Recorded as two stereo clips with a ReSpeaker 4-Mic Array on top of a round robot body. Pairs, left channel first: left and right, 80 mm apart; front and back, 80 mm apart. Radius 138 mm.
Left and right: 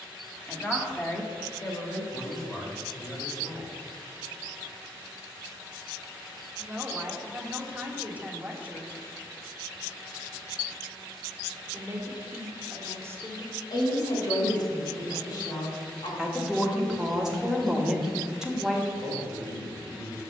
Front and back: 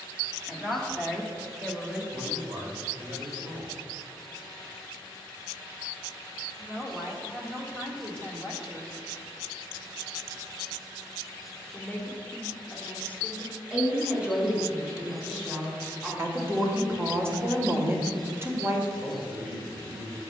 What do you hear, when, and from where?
0.5 s a woman speaking: 165° left, 1.4 m; by 2.0 s 85° left, 1.5 m
2.1 s a man speaking: 170° left, 1.9 m
6.6 s a woman speaking: 150° right, 1.8 m
11.7 s a woman speaking: 60° right, 1.1 m
13.7 s a woman speaking: 105° left, 2 m
16.2 s a woman speaking: 165° right, 1.2 m
19.0 s a man speaking: 120° left, 2.0 m